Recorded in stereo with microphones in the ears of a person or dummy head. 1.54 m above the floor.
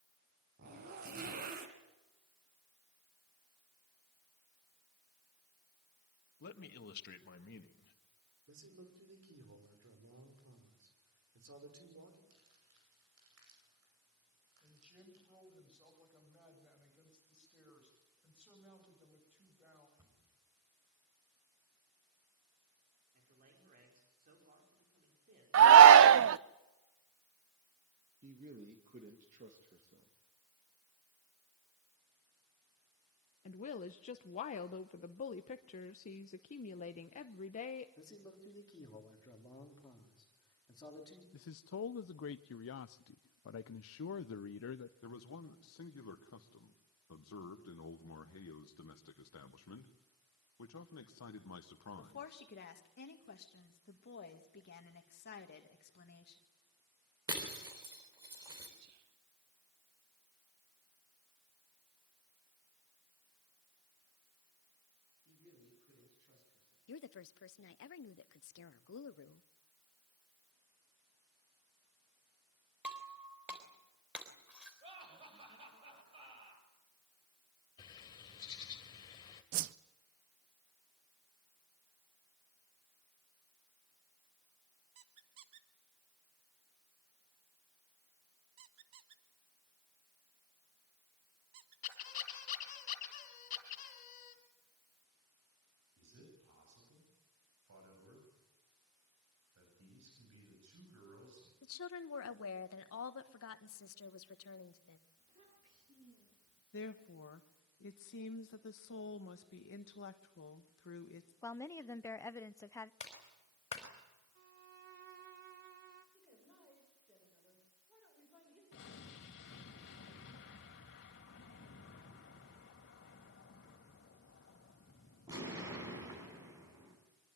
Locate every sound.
0.6 s a zipper: 40° right (ahead or behind), 2.5 m
6.4 s a man speaking: 60° left (ahead or behind), 1.8 m
8.5 s a man speaking: 80° right, 6 m
12.3 s crumpling: 75° right (ahead or behind), 9.5 m
14.6 s a woman speaking: 5° right (ahead or behind), 8.5 m
20.0 s a cupboard door: 15° right (ahead or behind), 6 m
23.1 s a man speaking: 45° right (ahead or behind), 5 m
25.5 s a shout: 65° right (ahead or behind), 0.7 m
28.2 s a man speaking: 45° right (ahead or behind), 2 m
33.5 s a woman speaking: 40° left (ahead or behind), 0.8 m
38.0 s a man speaking: 20° left (ahead or behind), 4 m
41.3 s a man speaking: 65° left (ahead or behind), 0.6 m
45.0 s a man speaking: 80° left, 1.2 m
52.0 s a woman speaking: 50° left (ahead or behind), 2 m
57.3 s breaking glass: 20° right (ahead or behind), 4 m
58.8 s whispering: 60° right (ahead or behind), 0.6 m
65.2 s a man speaking: 65° right (ahead or behind), 10 m
66.9 s a woman speaking: 70° left (ahead or behind), 0.7 m
72.8 s breaking glass: 5° right (ahead or behind), 3.5 m
74.8 s laughter: 30° right (ahead or behind), 9.5 m
77.8 s a bird: 30° left (ahead or behind), 1.5 m
79.5 s a whoosh: 40° right (ahead or behind), 0.5 m
85.0 s a squeak: 25° right (ahead or behind), 0.6 m
91.8 s a squeak: 45° left (ahead or behind), 3 m
96.0 s a man speaking: 90° right, 8.5 m
101.6 s a woman speaking: 80° left, 1.4 m
105.2 s a child speaking: 45° right (ahead or behind), 9 m
106.7 s a woman speaking: 60° left (ahead or behind), 1.5 m
111.4 s a woman speaking: 15° left (ahead or behind), 0.6 m
113.0 s a clap: 35° left (ahead or behind), 5.5 m
114.3 s a violin: 50° right (ahead or behind), 1.8 m
116.1 s a woman speaking: 5° right (ahead or behind), 6.5 m
118.7 s an explosion: 60° left (ahead or behind), 2.5 m
125.3 s an explosion: 15° right (ahead or behind), 5.5 m